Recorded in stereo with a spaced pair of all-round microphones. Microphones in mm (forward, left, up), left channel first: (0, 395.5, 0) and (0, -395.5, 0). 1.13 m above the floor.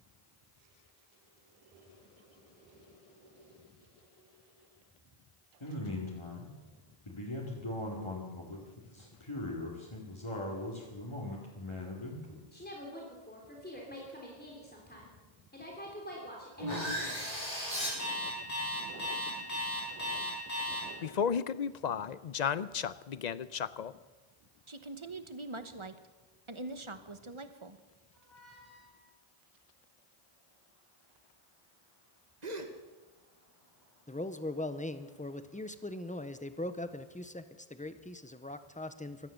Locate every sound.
5.6 s a man speaking: 40° left (ahead or behind), 2.5 m
12.5 s a woman speaking: 10° left (ahead or behind), 3 m
16.6 s sawing: 50° left (ahead or behind), 9.5 m
18.0 s an alarm clock: 60° left (ahead or behind), 4 m
21.0 s a man speaking: 65° left (ahead or behind), 0.8 m
24.7 s a woman speaking: 40° right (ahead or behind), 1.1 m
28.1 s a squeak: 75° left (ahead or behind), 6 m
32.4 s a gasp: 65° right (ahead or behind), 1.6 m
34.1 s a man speaking: 10° left (ahead or behind), 0.7 m